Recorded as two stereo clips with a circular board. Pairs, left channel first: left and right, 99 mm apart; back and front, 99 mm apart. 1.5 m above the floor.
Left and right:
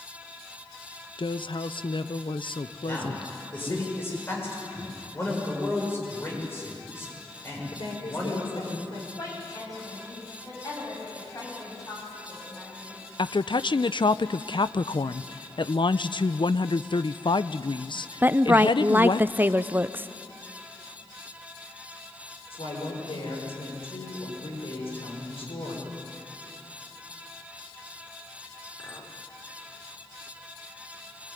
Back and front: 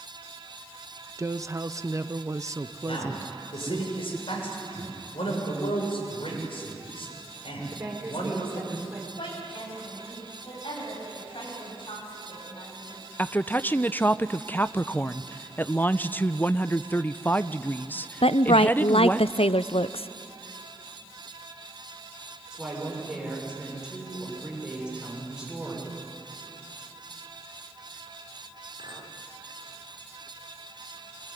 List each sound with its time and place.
1.2 s a woman speaking: 60° left, 0.7 m
2.9 s a man speaking: 155° left, 7 m
7.7 s a woman speaking: 70° left, 5 m
9.2 s a woman speaking: 145° left, 9 m
13.2 s a woman speaking: 110° left, 0.5 m
18.2 s a woman speaking: 160° right, 0.5 m
22.5 s a woman speaking: 80° left, 6 m
28.8 s a clink: 35° left, 3 m